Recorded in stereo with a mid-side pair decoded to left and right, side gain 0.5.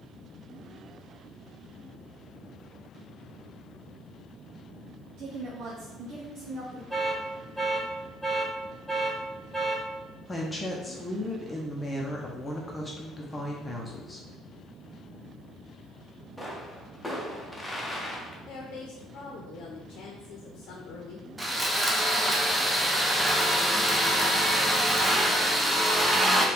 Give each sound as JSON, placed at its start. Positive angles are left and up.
{"t": 5.2, "sound": "a woman speaking", "azimuth_deg": -70, "distance_m": 0.6}
{"t": 6.9, "sound": "an alarm", "azimuth_deg": -15, "distance_m": 1.9}
{"t": 10.3, "sound": "a woman speaking", "azimuth_deg": 20, "distance_m": 0.9}
{"t": 16.4, "sound": "a pop", "azimuth_deg": 10, "distance_m": 1.1}
{"t": 18.5, "sound": "a woman speaking", "azimuth_deg": 70, "distance_m": 0.8}
{"t": 21.4, "sound": "sawing", "azimuth_deg": -10, "distance_m": 0.9}